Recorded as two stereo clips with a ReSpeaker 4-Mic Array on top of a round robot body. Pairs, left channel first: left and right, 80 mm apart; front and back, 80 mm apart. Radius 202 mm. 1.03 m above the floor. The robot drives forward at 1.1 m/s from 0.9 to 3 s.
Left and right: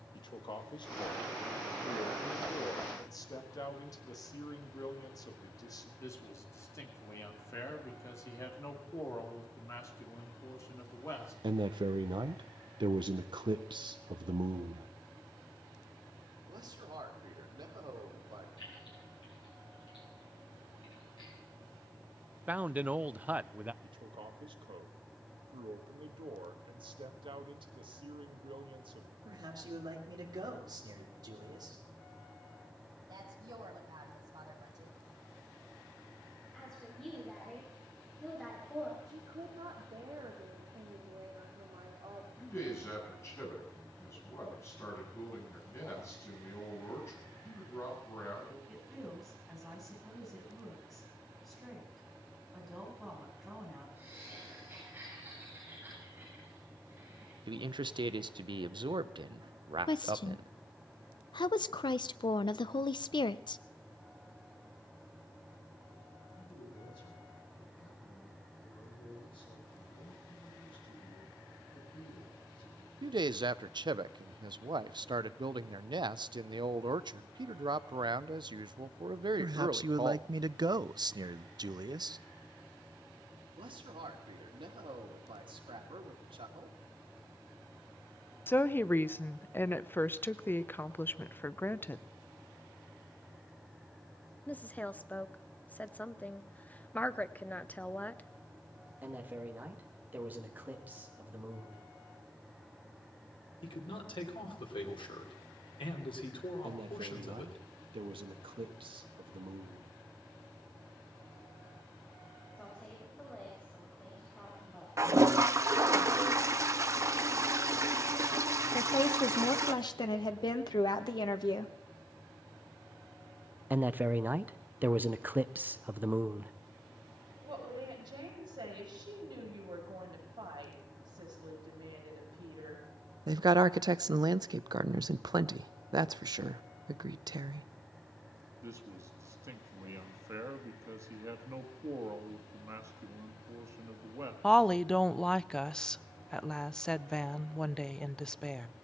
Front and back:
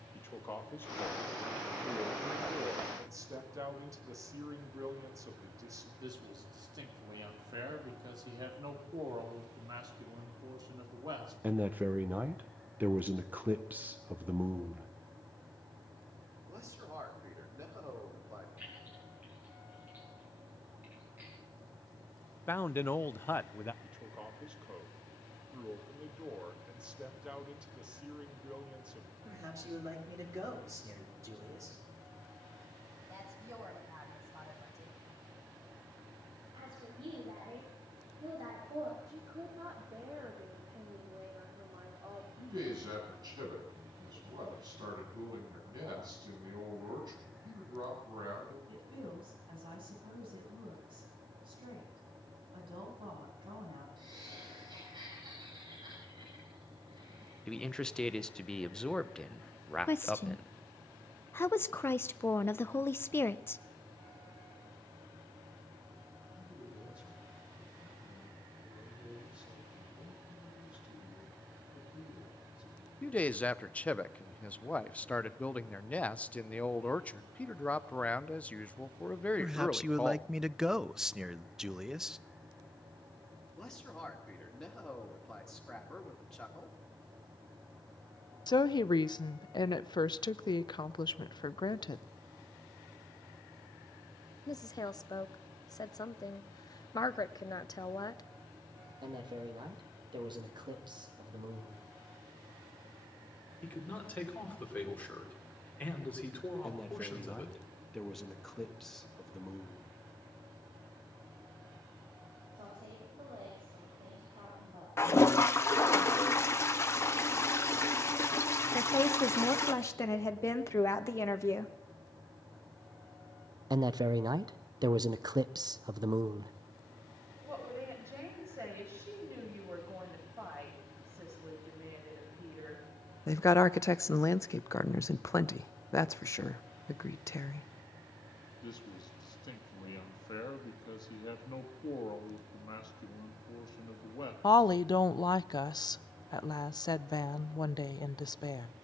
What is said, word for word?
He took off his robe, wore and wore, and stepped out into the searing brilliance of the distance. This was distinctly unfair because he had no quarrel with the masculine portion of the West. And that very night, there was an eclipse of the moon. Bless your heart, Peter. No, but... Found an old hut without... He took off his coat, threw open the door, and stepped out into the searing brilliance of... Perhaps you would like me to go, sneered Julius. That's your department, Father Martin. As for me, Larry, though that book, you could not bear the pain later in your mind all... Two days after Cheviot and his wife started building their nest in the old orchard, Peter dropped around. It feels, as I suppose it would, straight. A dull thought drawn out. To be interested is to be absorbed in, wrapped Question. up in. How was Christ born of the Holy Spirit? A few days after Chevik and his wife started building their nest in the old orchard, Peter dropped around as usual for a very Perhaps early Perhaps you would call. like me to go, sneered Julius. Bless your heart, Peter. No, replied Scrapper with a chuckle. So he reasoned, and at first took the accomplishment for granted. Missus Hale spoke, said something. Margaret could not tell what. And that very night, there was an eclipse of the moon. He could not take off the fatal shirt, and as he tore off portions of it, there was an eclipse of the moon. Saltated the legs on clean cotton buttons. Her face was more flushed than it had been throughout the interview. And that very night, there was an eclipse of the moon. What would Aunt Jane say if she knew you were going to fight? Cicely demanded of Peter. They've got architects and landscape gardeners in plenty, that's for sure, agreed Terry. This was distinctly unfair because he had no quarrel with the masculine portion of the West. Polly don't like us, at last said Van one day in despair.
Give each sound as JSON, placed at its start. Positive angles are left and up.
{"t": 0.1, "sound": "a man speaking", "azimuth_deg": 65, "distance_m": 1.9}
{"t": 6.0, "sound": "a man speaking", "azimuth_deg": 145, "distance_m": 3.0}
{"t": 11.4, "sound": "a man speaking", "azimuth_deg": -110, "distance_m": 0.8}
{"t": 16.5, "sound": "a man speaking", "azimuth_deg": -125, "distance_m": 3.5}
{"t": 18.6, "sound": "keys jangling", "azimuth_deg": 110, "distance_m": 7.0}
{"t": 22.5, "sound": "a man speaking", "azimuth_deg": -35, "distance_m": 0.6}
{"t": 23.8, "sound": "a man speaking", "azimuth_deg": -100, "distance_m": 1.8}
{"t": 29.2, "sound": "a man speaking", "azimuth_deg": -125, "distance_m": 3.0}
{"t": 33.1, "sound": "a woman speaking", "azimuth_deg": -130, "distance_m": 5.0}
{"t": 36.5, "sound": "a woman speaking", "azimuth_deg": 175, "distance_m": 4.5}
{"t": 39.1, "sound": "a woman speaking", "azimuth_deg": -135, "distance_m": 2.5}
{"t": 42.4, "sound": "a man speaking", "azimuth_deg": 145, "distance_m": 8.5}
{"t": 48.7, "sound": "a woman speaking", "azimuth_deg": 180, "distance_m": 9.0}
{"t": 54.0, "sound": "laughter", "azimuth_deg": -160, "distance_m": 9.5}
{"t": 57.5, "sound": "a man speaking", "azimuth_deg": -80, "distance_m": 1.0}
{"t": 59.9, "sound": "a woman speaking", "azimuth_deg": 60, "distance_m": 0.6}
{"t": 66.4, "sound": "a man speaking", "azimuth_deg": 105, "distance_m": 8.0}
{"t": 73.0, "sound": "a man speaking", "azimuth_deg": -70, "distance_m": 0.7}
{"t": 79.4, "sound": "a man speaking", "azimuth_deg": -95, "distance_m": 0.6}
{"t": 83.6, "sound": "a man speaking", "azimuth_deg": -80, "distance_m": 2.5}
{"t": 88.5, "sound": "a woman speaking", "azimuth_deg": 25, "distance_m": 0.7}
{"t": 94.5, "sound": "a woman speaking", "azimuth_deg": 20, "distance_m": 0.9}
{"t": 99.0, "sound": "a man speaking", "azimuth_deg": -160, "distance_m": 2.5}
{"t": 103.6, "sound": "a man speaking", "azimuth_deg": 75, "distance_m": 3.0}
{"t": 106.6, "sound": "a man speaking", "azimuth_deg": -85, "distance_m": 1.4}
{"t": 112.5, "sound": "a woman speaking", "azimuth_deg": 165, "distance_m": 5.5}
{"t": 115.0, "sound": "a toilet flushing", "azimuth_deg": -50, "distance_m": 1.0}
{"t": 118.7, "sound": "a woman speaking", "azimuth_deg": 55, "distance_m": 1.2}
{"t": 123.7, "sound": "a man speaking", "azimuth_deg": -155, "distance_m": 0.7}
{"t": 127.4, "sound": "a woman speaking", "azimuth_deg": -125, "distance_m": 6.5}
{"t": 133.3, "sound": "a woman speaking", "azimuth_deg": -55, "distance_m": 0.5}
{"t": 138.6, "sound": "a man speaking", "azimuth_deg": -35, "distance_m": 1.4}
{"t": 144.4, "sound": "a woman speaking", "azimuth_deg": 10, "distance_m": 0.6}